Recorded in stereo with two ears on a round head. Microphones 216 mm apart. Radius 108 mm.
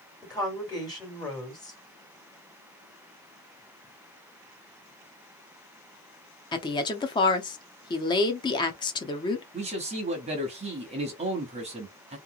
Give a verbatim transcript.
The congregation rose. At the edge of the forest, he laid the axe to the root. We shall see what better he, in his own person, hath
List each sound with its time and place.
0.2 s a woman speaking: 5° left (ahead or behind), 1.7 m
6.5 s a woman speaking: 20° left (ahead or behind), 0.6 m
9.5 s a man speaking: 25° right (ahead or behind), 1.1 m